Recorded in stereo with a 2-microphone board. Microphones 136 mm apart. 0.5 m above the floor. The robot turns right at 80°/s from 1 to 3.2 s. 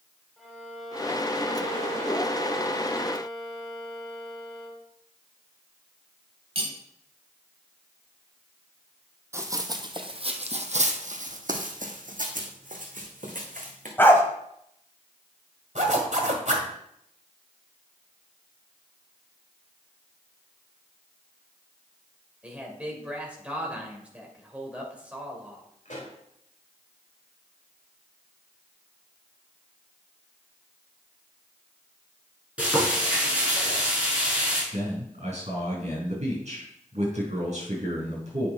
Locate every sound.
0.4 s a violin: 5° left, 2.5 m; by 4.8 s straight behind, 2.5 m
6.5 s cutlery clinking: 45° right (ahead or behind), 1.9 m
9.3 s running footsteps: 20° right (ahead or behind), 1.1 m; by 13.9 s 65° right (ahead or behind), 2.5 m
14.0 s a dog barking: 15° left (ahead or behind), 1.2 m
15.8 s a zipper: 60° right (ahead or behind), 1.7 m
22.4 s a man speaking: 10° right (ahead or behind), 2 m
25.9 s a pop: 60° left (ahead or behind), 3 m
32.6 s frying: 10° right (ahead or behind), 4.5 m
34.7 s a man speaking: 55° right (ahead or behind), 4.5 m